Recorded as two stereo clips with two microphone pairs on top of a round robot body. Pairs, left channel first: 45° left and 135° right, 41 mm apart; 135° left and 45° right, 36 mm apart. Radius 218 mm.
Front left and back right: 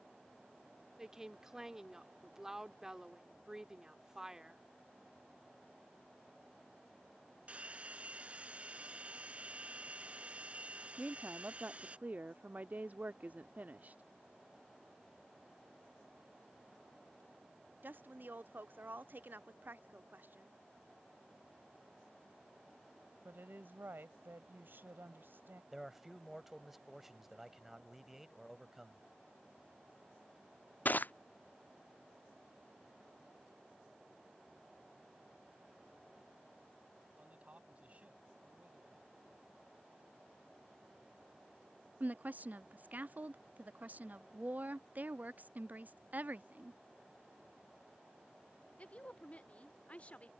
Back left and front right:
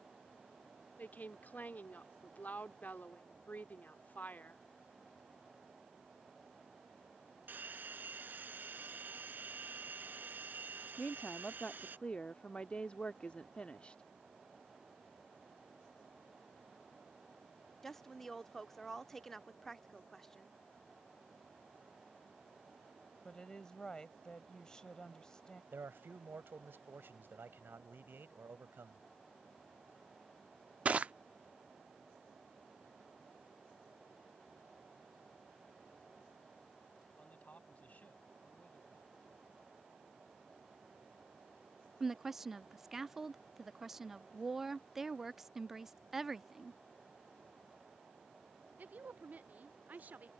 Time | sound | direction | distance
1.0 | a woman speaking | 155° left | ?
7.5 | a hair dryer | 75° right | ?
11.0 | a woman speaking | 175° right | ?
17.8 | a woman speaking | 150° right | ?
23.2 | a woman speaking | 160° right | ?
25.7 | a man speaking | 50° right | ?
30.9 | crushing | 5° left | ?
37.2 | a man speaking | 175° left | ?
42.0 | a woman speaking | 130° right | ?
48.8 | a woman speaking | 10° right | ?